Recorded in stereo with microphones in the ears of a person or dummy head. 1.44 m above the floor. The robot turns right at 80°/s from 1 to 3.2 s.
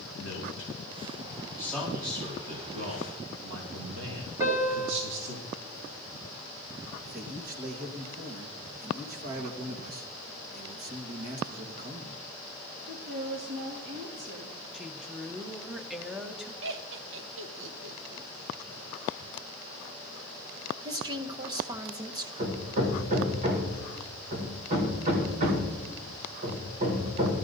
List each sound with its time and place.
0.2 s a man speaking: 65° left (ahead or behind), 2 m; by 5.4 s 65° right (ahead or behind), 2 m
4.4 s a piano: 15° right (ahead or behind), 2.5 m
7.0 s a man speaking: 45° right (ahead or behind), 1.5 m
12.9 s a woman speaking: 55° right (ahead or behind), 2.5 m
14.7 s a woman speaking: centre (ahead or behind), 0.7 m
16.6 s laughter: 75° right (ahead or behind), 1.2 m
20.8 s a woman speaking: 25° right (ahead or behind), 0.9 m
22.4 s hammering: 45° right (ahead or behind), 2 m